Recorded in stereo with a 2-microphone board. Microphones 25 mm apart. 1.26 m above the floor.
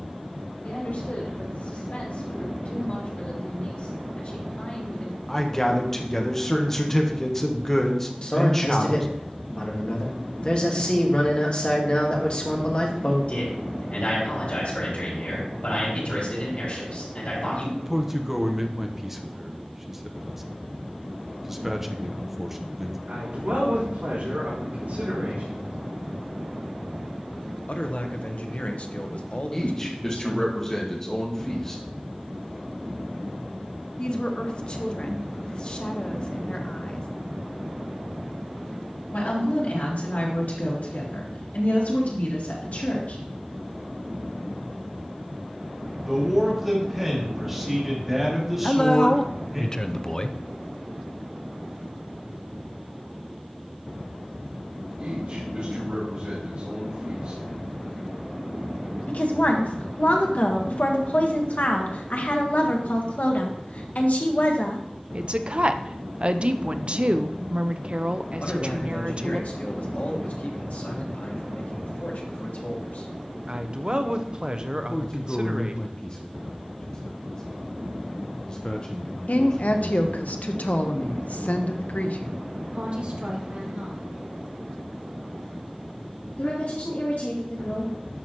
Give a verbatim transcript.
They understood, but the suspense proved too much for the niece, and she pined within. I gathered together certain certificates of goods so and shouted. It, muttered another. There's a sea running outside now that would swamp a lifeboat. Did, and I apologize for entering here, but I am interested in airships, and I thought you... Suppose you go and make my peace with her, she said pleasantly, dispatching the unfortunate victim. I dwell with pleasure on the consideration. Utter lack of engineering skill was all... Each is to represent its own feast. These were Earth children, with shadows in their eyes. My uncle and aunt and I were to go together, and the others were to meet us at the church. The war of the pen preceded that of the sword. Hello? Returned the boy. Each is to represent its own feast. Because once, long ago, before the poison cloud, I had a lover called Clodagh, and she was a... It's a cut. A deep one, too, murmured Carol as he drew nearer to it. Skill was always keeping the silent pine from making a fortune for its holders. I dwell with pleasure on the consideration. In Antiochus to Ptolemy, sendeth greeting. Party strife ran high. The revelation irritated the girl,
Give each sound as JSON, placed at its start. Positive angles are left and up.
{"t": 0.6, "sound": "a woman speaking", "side_deg": 70, "distance_m": 4.5}
{"t": 5.3, "sound": "a man speaking", "side_deg": 15, "distance_m": 1.1}
{"t": 8.2, "sound": "a man speaking", "side_deg": 40, "distance_m": 1.8}
{"t": 13.3, "sound": "a man speaking", "side_deg": 55, "distance_m": 5.0}
{"t": 17.8, "sound": "a man speaking", "side_deg": -10, "distance_m": 0.9}
{"t": 23.1, "sound": "a man speaking", "side_deg": -80, "distance_m": 4.5}
{"t": 27.7, "sound": "a man speaking", "side_deg": 55, "distance_m": 1.0}
{"t": 29.5, "sound": "a man speaking", "side_deg": 15, "distance_m": 1.8}
{"t": 34.0, "sound": "a woman speaking", "side_deg": 40, "distance_m": 1.2}
{"t": 39.1, "sound": "a woman speaking", "side_deg": 85, "distance_m": 3.0}
{"t": 46.0, "sound": "a man speaking", "side_deg": -10, "distance_m": 2.5}
{"t": 48.6, "sound": "a man speaking", "side_deg": 30, "distance_m": 0.6}
{"t": 55.0, "sound": "a man speaking", "side_deg": -60, "distance_m": 2.0}
{"t": 59.1, "sound": "a woman speaking", "side_deg": 75, "distance_m": 1.4}
{"t": 65.1, "sound": "a woman speaking", "side_deg": -40, "distance_m": 0.6}
{"t": 68.4, "sound": "a man speaking", "side_deg": 80, "distance_m": 1.5}
{"t": 73.5, "sound": "a man speaking", "side_deg": -30, "distance_m": 0.6}
{"t": 74.8, "sound": "a man speaking", "side_deg": 30, "distance_m": 0.6}
{"t": 79.3, "sound": "a woman speaking", "side_deg": 75, "distance_m": 0.9}
{"t": 82.7, "sound": "a woman speaking", "side_deg": -50, "distance_m": 2.0}
{"t": 86.4, "sound": "a woman speaking", "side_deg": 80, "distance_m": 2.5}